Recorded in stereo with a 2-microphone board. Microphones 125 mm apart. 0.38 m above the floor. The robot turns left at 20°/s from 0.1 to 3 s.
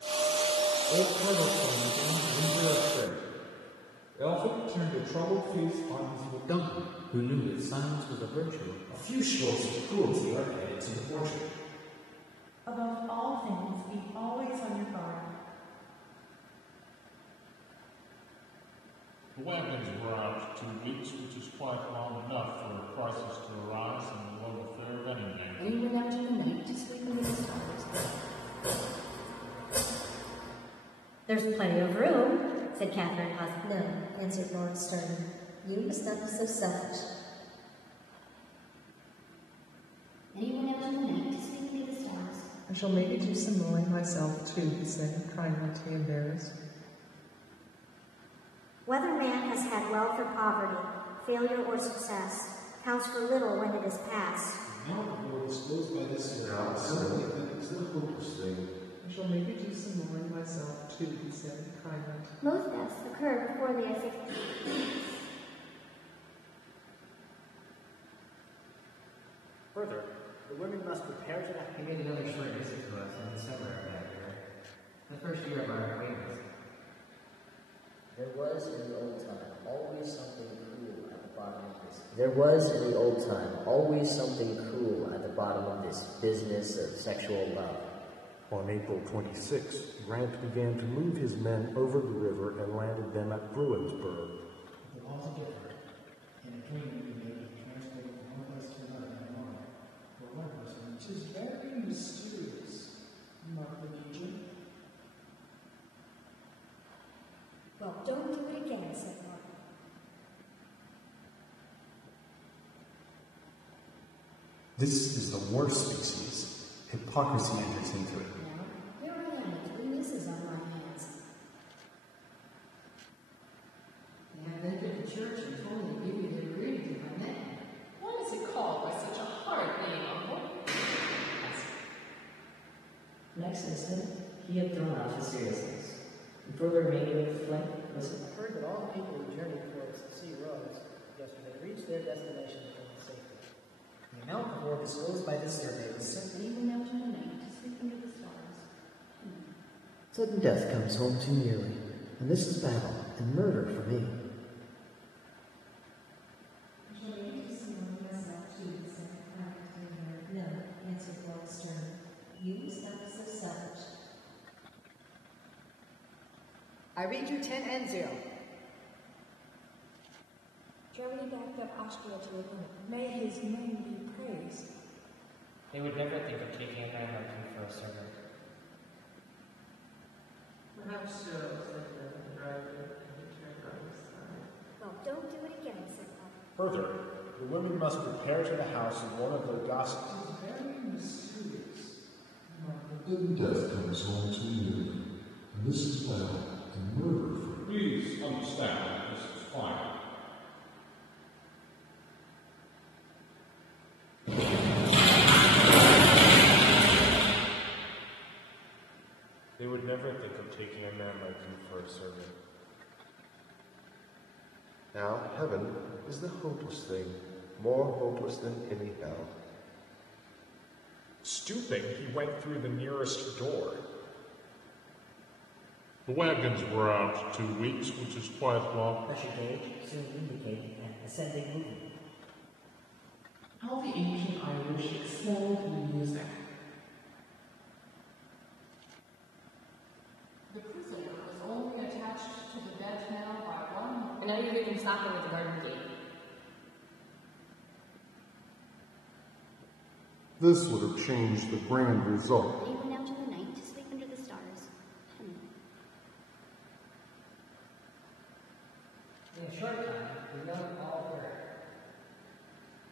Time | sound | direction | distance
0.9 | a man speaking | 65° right | 1.4 m
6.5 | a man speaking | 25° left (ahead or behind) | 1.0 m
8.9 | a man speaking | 25° left (ahead or behind) | 5.5 m
12.7 | a woman speaking | 10° right (ahead or behind) | 1.7 m
19.4 | a man speaking | 55° right (ahead or behind) | 1.7 m
25.6 | a woman speaking | 30° left (ahead or behind) | 1.5 m
27.1 | chopping | 15° left (ahead or behind) | 1.4 m
31.3 | a woman speaking | 10° right (ahead or behind) | 1.5 m
33.6 | a woman speaking | 30° right (ahead or behind) | 1.5 m
40.3 | a woman speaking | 65° left (ahead or behind) | 3 m
42.7 | a woman speaking | 25° left (ahead or behind) | 1.3 m
48.9 | a woman speaking | 20° right (ahead or behind) | 0.9 m
54.7 | a man speaking | 75° left (ahead or behind) | 2.5 m
56.4 | a man speaking | 5° right (ahead or behind) | 5 m
59.0 | a woman speaking | 15° right (ahead or behind) | 1.3 m
62.4 | a woman speaking | 20° left (ahead or behind) | 0.9 m
64.3 | throat clearing | 25° right (ahead or behind) | 3 m
69.8 | a man speaking | 20° left (ahead or behind) | 1.3 m
71.8 | a man speaking | 20° left (ahead or behind) | 3.5 m
78.1 | a man speaking | 25° left (ahead or behind) | 2 m
82.1 | a man speaking | 25° right (ahead or behind) | 1.1 m
88.5 | a man speaking | 20° right (ahead or behind) | 0.8 m
94.8 | a man speaking | 70° right (ahead or behind) | 3 m
101.0 | a woman speaking | 50° left (ahead or behind) | 2.5 m
107.8 | a woman speaking | 60° left (ahead or behind) | 1.6 m
114.8 | a man speaking | 30° left (ahead or behind) | 1.4 m
118.4 | a woman speaking | 30° right (ahead or behind) | 2 m
124.3 | a woman speaking | 30° left (ahead or behind) | 4 m
128.0 | a woman speaking | 35° left (ahead or behind) | 2.5 m
130.7 | an explosion | 5° left (ahead or behind) | 4 m
133.3 | a man speaking | 5° right (ahead or behind) | 4.5 m
138.2 | a man speaking | 10° right (ahead or behind) | 1.9 m
144.1 | a man speaking | 20° left (ahead or behind) | 1.8 m
146.3 | a woman speaking | centre (ahead or behind) | 1.3 m
150.1 | a man speaking | 10° left (ahead or behind) | 1.0 m
156.9 | a woman speaking | 70° left (ahead or behind) | 4 m
160.3 | a woman speaking | 65° left (ahead or behind) | 2.5 m
167.0 | a woman speaking | 10° left (ahead or behind) | 0.9 m
170.9 | a woman speaking | 45° right (ahead or behind) | 1.2 m
172.9 | a woman speaking | 35° right (ahead or behind) | 1.3 m
175.7 | a man speaking | 60° right (ahead or behind) | 1.7 m
180.8 | a woman speaking | 5° right (ahead or behind) | 5 m
184.8 | a woman speaking | 10° right (ahead or behind) | 1.3 m
186.6 | a man speaking | 50° left (ahead or behind) | 1.3 m
190.1 | a woman speaking | 10° right (ahead or behind) | 5 m
193.1 | a man speaking | 55° right (ahead or behind) | 3 m
197.7 | a man speaking | 55° left (ahead or behind) | 2.5 m
204.3 | typing on a keyboard | 60° left (ahead or behind) | 3 m
209.6 | a man speaking | 45° left (ahead or behind) | 1.1 m
214.9 | a man speaking | 10° right (ahead or behind) | 1.1 m
221.2 | a man speaking | centre (ahead or behind) | 1.1 m
226.1 | a man speaking | 10° right (ahead or behind) | 1.0 m
229.1 | a man speaking | 40° right (ahead or behind) | 1.2 m
233.6 | a woman speaking | 10° left (ahead or behind) | 5.5 m
240.5 | a woman speaking | 30° right (ahead or behind) | 3 m
244.2 | a woman speaking | 35° right (ahead or behind) | 1.4 m
250.4 | a man speaking | 25° right (ahead or behind) | 0.9 m
252.6 | a woman speaking | 10° right (ahead or behind) | 0.9 m
259.3 | a man speaking | 35° right (ahead or behind) | 3 m